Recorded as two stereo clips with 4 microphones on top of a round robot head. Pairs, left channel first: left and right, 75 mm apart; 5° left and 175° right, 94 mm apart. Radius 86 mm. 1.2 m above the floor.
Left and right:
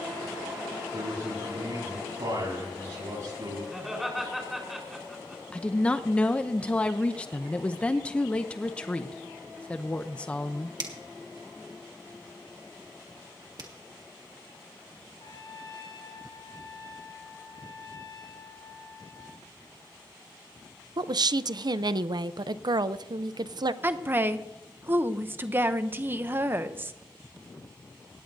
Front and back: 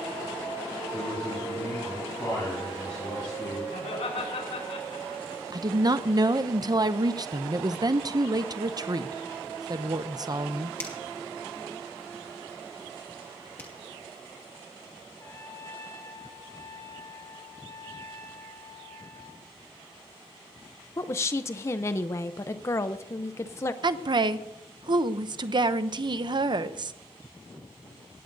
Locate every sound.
0.9 s a man speaking: 60° right, 8.5 m
3.7 s laughter: 5° right, 4 m
5.5 s a woman speaking: 160° left, 0.6 m
10.8 s a finger snap: 65° right, 1.9 m
15.2 s a trumpet: 65° left, 4.5 m
21.0 s a woman speaking: 60° right, 0.6 m
23.8 s a woman speaking: 150° right, 0.7 m